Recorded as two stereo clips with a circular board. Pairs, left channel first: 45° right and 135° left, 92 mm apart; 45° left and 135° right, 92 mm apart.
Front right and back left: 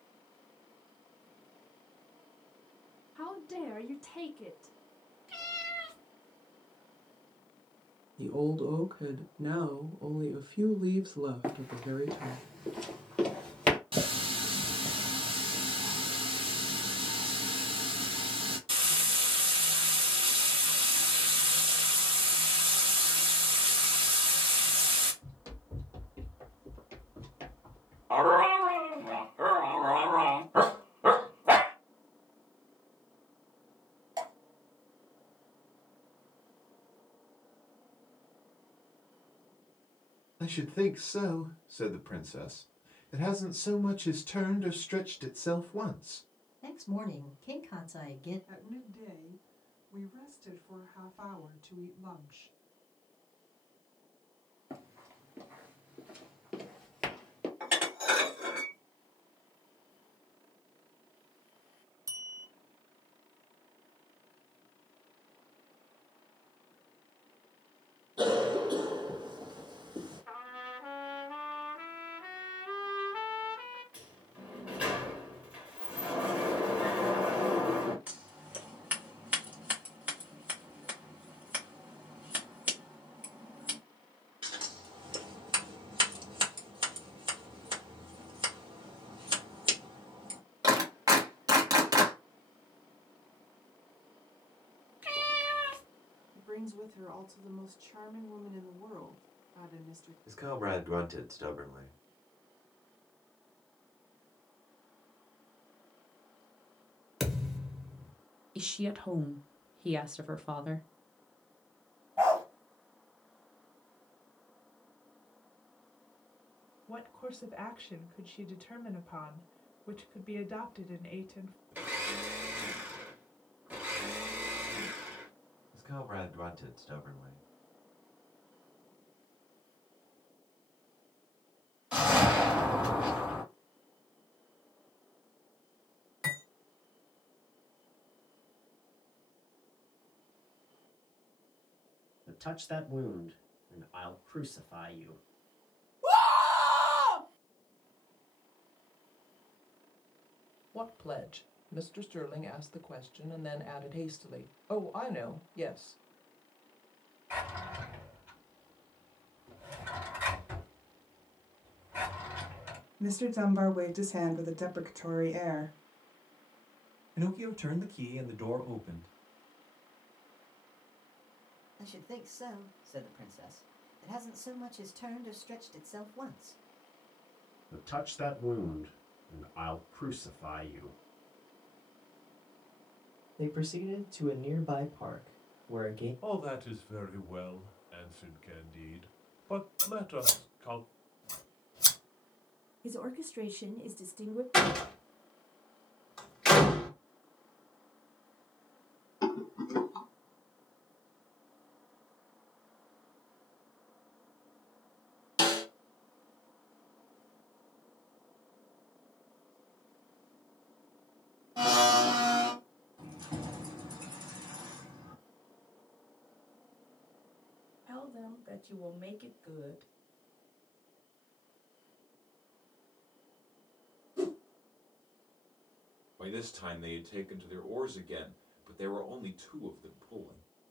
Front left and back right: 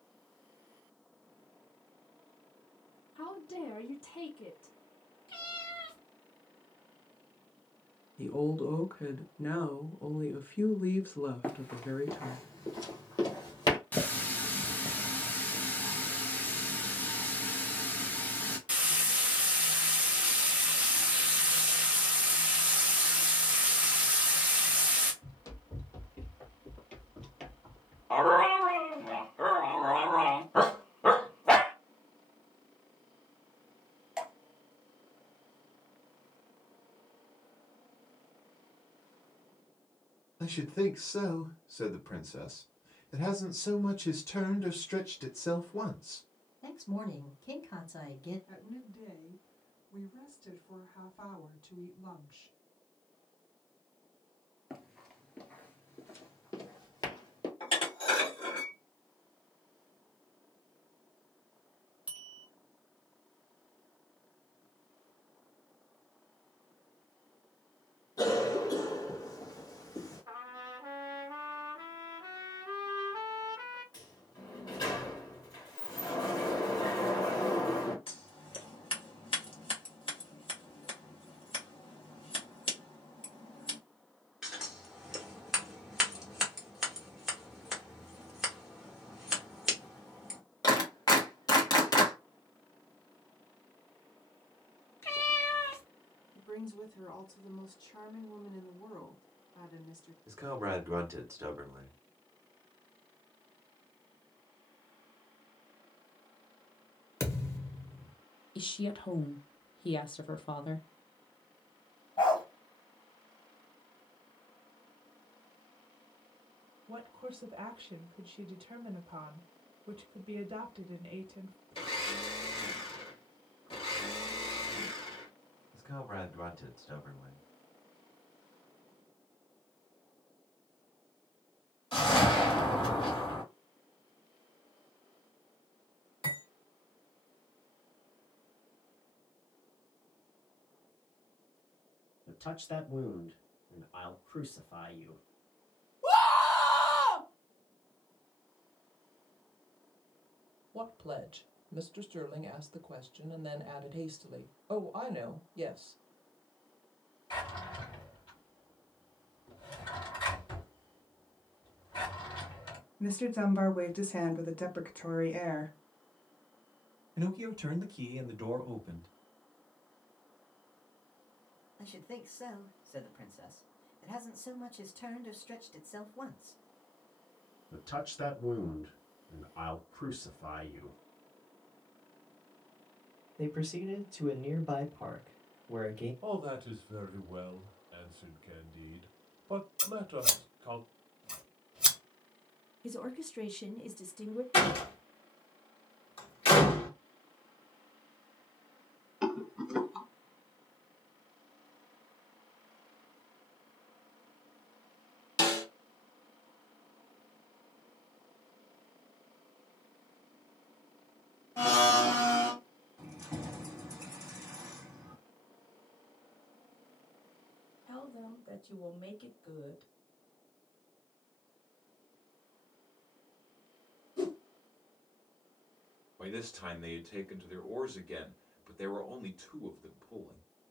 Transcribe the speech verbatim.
How dare you take it? The old oak had now only a few leaves left at the very top. I should think so, said the princess. It hasn't so much as turned or stretched itself once. Next morning, King Kansai again. At midday, we rested for a half hour to eat lunch. Brings with her also the most charming woman in the world, added Mister His comrade grunted stubbornly. Is she at home? He asked of her father. What course of action could she determine upon, which could be adopted in eight and comrade grunted stubbornly. Touch that wound, and I'll crucify you. What pledge? Mister Sterling asked the question and then added hastily, "Oh, I know, yes." Mister Dunbar waved his hand with a deprecatory air. Pinocchio turned the key and the door opened. I should think so, said the princess. It hasn't so much as turned or stretched itself once. But touch that wound, and I'll crucify you. They proceeded to a nearby park, where a game... All that is very well, answered Candide, but let us cal... His orchestration is distinguished... them that you will make it good. By this time they had taken to their oars again, but there were only two of them pulling.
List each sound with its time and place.
3.1 s a woman speaking: 40° left, 0.5 m
5.3 s a cat meowing: 50° left, 1.6 m
8.2 s a woman speaking: 110° left, 0.7 m
11.4 s running footsteps: 95° left, 1.0 m; by 13.8 s 30° left, 1.6 m
13.9 s a running tap: 115° left, 0.6 m
18.7 s frying: 150° left, 0.7 m
25.2 s running footsteps: 85° left, 1.7 m; by 28.0 s 175° left, 1.1 m
28.1 s a dog barking: 115° left, 0.7 m
34.2 s dripping: 145° left, 0.6 m
40.4 s a man speaking: 10° left, 0.9 m
46.6 s a woman speaking: 5° left, 1.1 m
48.5 s a woman speaking: 70° left, 1.9 m
54.7 s running footsteps: 145° left, 1.2 m; by 57.5 s 35° left, 1.6 m
57.6 s dishes clattering: 60° left, 1.7 m
62.1 s a bell: 155° left, 0.6 m
68.2 s a cough: 95° left, 0.8 m
70.3 s a trumpet: 150° right, 0.8 m
73.9 s a sliding door: 60° left, 1.0 m
78.1 s scissors: 65° left, 1.2 m
84.4 s scissors: 140° left, 1.2 m
90.6 s a clap: 90° left, 1.0 m
95.0 s a cat meowing: 80° left, 0.7 m
96.3 s a woman speaking: 85° left, 1.6 m
100.3 s a man speaking: 175° left, 0.9 m
107.2 s a thud: 50° left, 0.8 m
108.5 s a woman speaking: 55° left, 0.6 m
112.2 s a dog barking: 65° left, 1.8 m
116.9 s a woman speaking: 120° right, 0.7 m
121.7 s a blender: 65° left, 1.3 m
125.7 s a man speaking: 100° left, 1.4 m
131.9 s a whoosh: 60° left, 1.8 m
136.2 s cutlery clinking: 50° left, 1.5 m
142.3 s a man speaking: 50° left, 1.6 m
146.0 s a scream: 80° left, 1.6 m
150.7 s a woman speaking: 120° right, 0.7 m
157.3 s a drawer: 65° left, 1.8 m
163.0 s a woman speaking: 110° left, 0.8 m
167.2 s a man speaking: 170° right, 0.8 m
171.8 s a man speaking: 105° left, 1.1 m
177.7 s a man speaking: 15° left, 1.6 m
183.4 s a man speaking: 145° left, 1.1 m
186.2 s a man speaking: 125° right, 0.8 m
189.8 s scissors: 55° right, 0.6 m
192.8 s a woman speaking: 120° left, 0.5 m
194.5 s a door slam: 40° left, 1.3 m
199.2 s a rattle: 55° right, 0.6 m
205.4 s a snare drum: straight ahead, 1.2 m
211.6 s a blender: 105° left, 1.4 m
213.0 s keys jangling: 170° left, 1.1 m
217.9 s a woman speaking: 70° left, 1.9 m
224.2 s a whoosh: 80° left, 1.8 m
226.2 s a man speaking: 135° left, 1.2 m